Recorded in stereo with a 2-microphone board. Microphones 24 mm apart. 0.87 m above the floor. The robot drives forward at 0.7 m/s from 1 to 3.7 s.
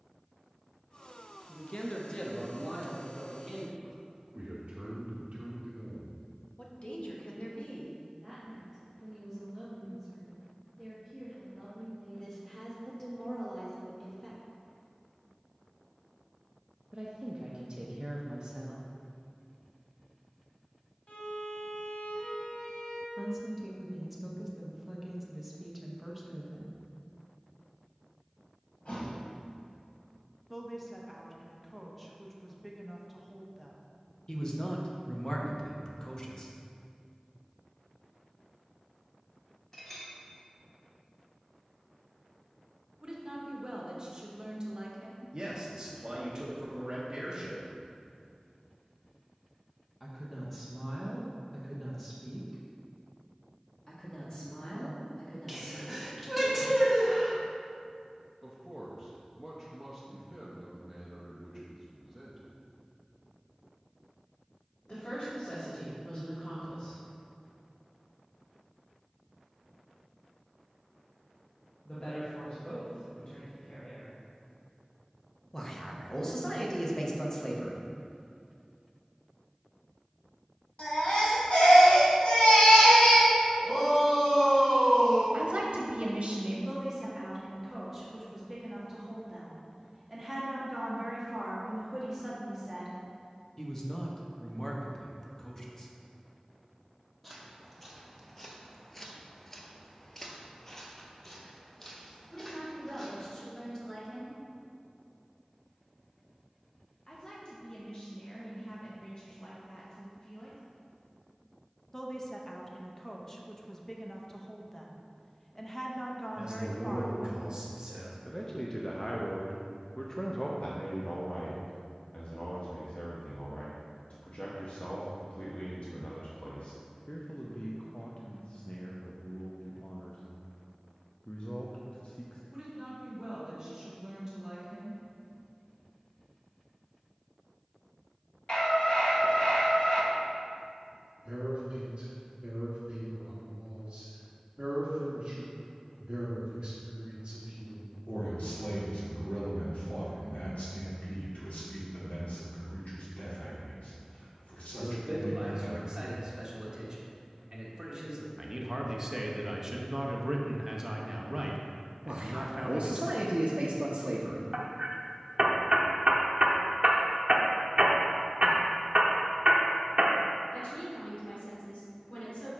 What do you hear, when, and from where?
1.5 s a man speaking: 55° left (ahead or behind), 0.6 m; by 3.9 s 15° left (ahead or behind), 1.8 m
4.3 s a man speaking: 45° right (ahead or behind), 0.9 m
6.6 s a woman speaking: 55° left (ahead or behind), 1.0 m
8.2 s a woman speaking: 5° left (ahead or behind), 1.4 m
12.2 s a woman speaking: 20° left (ahead or behind), 1.5 m
16.9 s a woman speaking: 35° right (ahead or behind), 0.6 m
21.1 s a violin: 65° left (ahead or behind), 1.1 m
23.2 s a woman speaking: 5° right (ahead or behind), 0.9 m
28.9 s a thud: 55° left (ahead or behind), 1.6 m
30.5 s a woman speaking: centre (ahead or behind), 0.9 m
34.3 s a man speaking: 25° left (ahead or behind), 0.9 m
39.7 s a clink: 20° left (ahead or behind), 1.4 m
43.0 s a woman speaking: 30° right (ahead or behind), 1.0 m
45.3 s a man speaking: 25° right (ahead or behind), 0.9 m
50.0 s a woman speaking: 10° left (ahead or behind), 0.9 m
53.9 s a woman speaking: 35° left (ahead or behind), 1.8 m
55.5 s a sneeze: centre (ahead or behind), 1.4 m
58.4 s a man speaking: 10° left (ahead or behind), 0.7 m
64.9 s a woman speaking: 60° left (ahead or behind), 1.6 m
71.8 s a woman speaking: 50° left (ahead or behind), 1.3 m
75.5 s a man speaking: 20° left (ahead or behind), 0.9 m
80.8 s a baby crying: 55° left (ahead or behind), 1.8 m
83.6 s a shout: 5° left (ahead or behind), 2.5 m
85.3 s a woman speaking: 60° right (ahead or behind), 1.1 m
86.7 s a woman speaking: 5° right (ahead or behind), 2 m
93.6 s a man speaking: 20° left (ahead or behind), 1.0 m
97.2 s footsteps: 5° left (ahead or behind), 1.4 m; by 103.3 s 10° left (ahead or behind), 2.5 m
102.3 s a woman speaking: 25° left (ahead or behind), 2 m
107.1 s a woman speaking: 35° left (ahead or behind), 0.9 m
111.9 s a woman speaking: 20° left (ahead or behind), 0.7 m
116.3 s a man speaking: 25° right (ahead or behind), 2 m
118.2 s a man speaking: 20° left (ahead or behind), 0.5 m
120.6 s a man speaking: 55° left (ahead or behind), 0.7 m
127.1 s a man speaking: 55° left (ahead or behind), 0.5 m
132.5 s a woman speaking: 20° right (ahead or behind), 2 m
138.5 s a scream: 45° left (ahead or behind), 1.3 m
141.2 s a man speaking: 35° right (ahead or behind), 1.0 m
148.1 s a man speaking: 75° left (ahead or behind), 2 m
154.7 s a man speaking: 25° right (ahead or behind), 1.4 m
158.4 s a man speaking: 25° right (ahead or behind), 0.7 m
162.1 s a man speaking: 55° right (ahead or behind), 0.6 m
164.5 s hammering: 50° right (ahead or behind), 0.7 m
170.5 s a woman speaking: 70° left (ahead or behind), 2 m